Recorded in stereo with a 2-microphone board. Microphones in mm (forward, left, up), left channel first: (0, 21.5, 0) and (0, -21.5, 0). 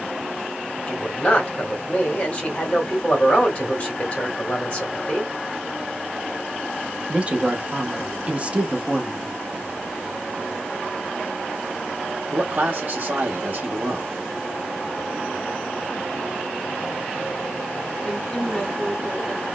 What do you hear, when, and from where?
0.9 s a man speaking: 30° left (ahead or behind), 1.7 m
7.1 s a woman speaking: 30° right (ahead or behind), 0.8 m
12.3 s a man speaking: 45° right (ahead or behind), 0.9 m
18.0 s a woman speaking: 25° left (ahead or behind), 1.8 m